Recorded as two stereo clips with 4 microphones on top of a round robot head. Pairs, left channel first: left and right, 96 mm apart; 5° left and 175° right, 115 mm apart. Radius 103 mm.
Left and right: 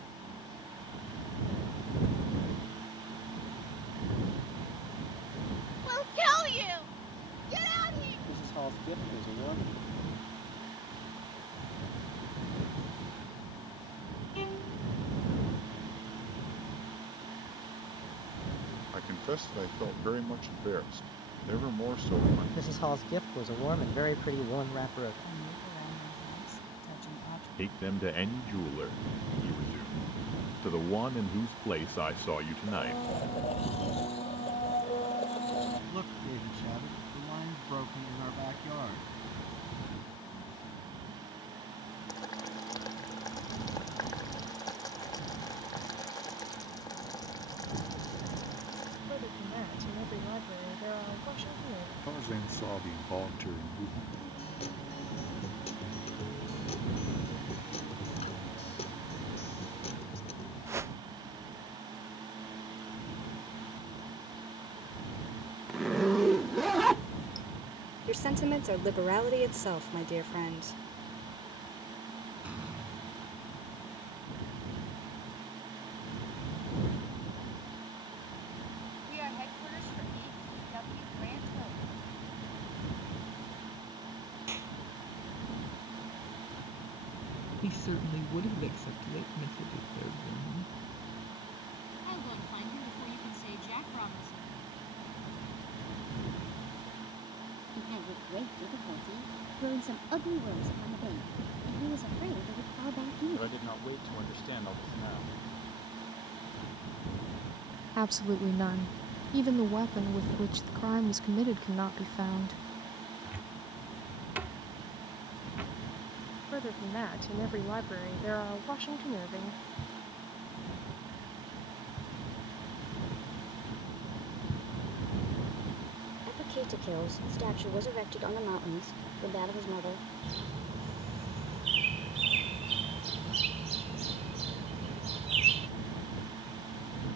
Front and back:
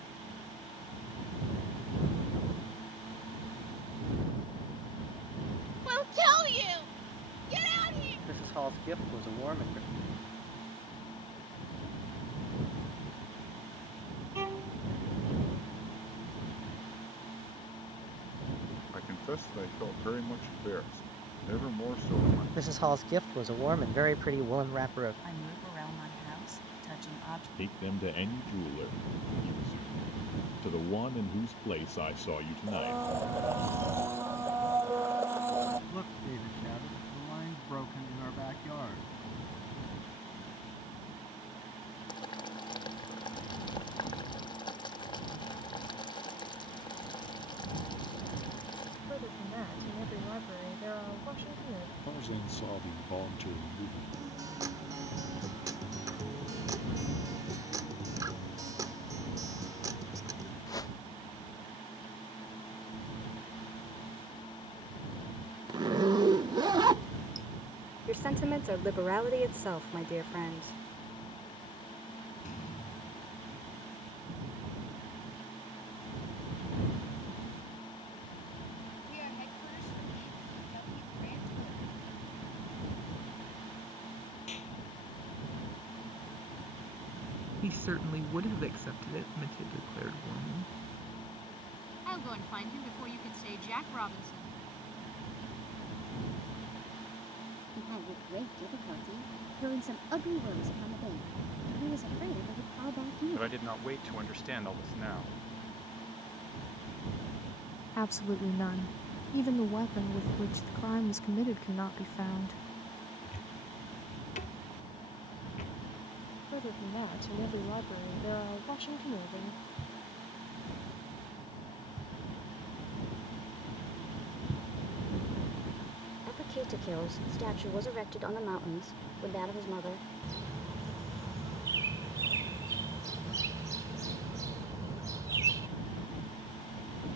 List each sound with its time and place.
5.9 s a shout: 95° left; by 8.2 s 145° right
8.3 s a man speaking: 110° left
14.3 s a violin: 115° left
18.9 s a man speaking: 65° right
22.6 s a man speaking: 130° left
25.2 s a woman speaking: 100° left
27.6 s a man speaking: 20° left
32.7 s a blender: 115° left
35.9 s a man speaking: 75° right
42.1 s boiling: 45° left
49.1 s a woman speaking: 100° right
52.0 s a man speaking: 25° left
54.1 s a guitar: 125° left
60.7 s a whoosh: 40° right
65.7 s a zipper: straight behind
68.1 s a woman speaking: 100° right
72.4 s a door slam: 15° right
79.1 s a woman speaking: 20° right
84.5 s a clap: 30° right
87.6 s a woman speaking: 110° left
92.0 s a woman speaking: 85° left
97.8 s a woman speaking: 115° right
103.3 s a man speaking: 100° left
108.0 s a woman speaking: 55° right
113.2 s a cupboard door: 20° right
116.5 s a woman speaking: 15° left
119.8 s a thud: 120° left
126.3 s a woman speaking: 90° right
130.2 s a bird: 110° right